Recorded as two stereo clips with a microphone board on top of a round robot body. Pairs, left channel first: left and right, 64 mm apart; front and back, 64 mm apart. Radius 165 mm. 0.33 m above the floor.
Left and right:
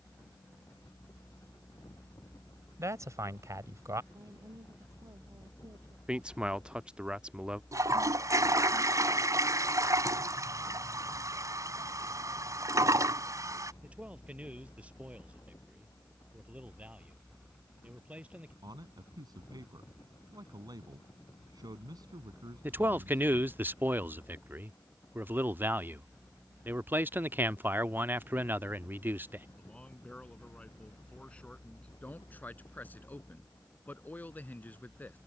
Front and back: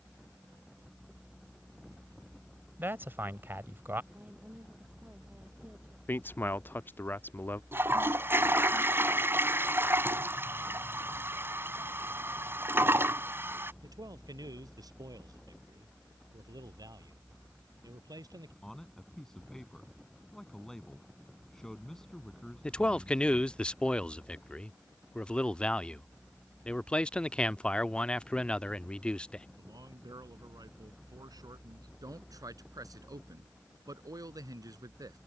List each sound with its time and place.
2.8 s a man speaking: 125° right
4.1 s a woman speaking: 115° right
6.1 s a man speaking: 25° right
7.7 s a toilet flushing: 125° right
13.8 s a man speaking: 160° right
18.6 s a man speaking: 85° right
22.6 s a man speaking: 65° right
29.6 s a man speaking: 165° left
32.0 s a man speaking: 155° left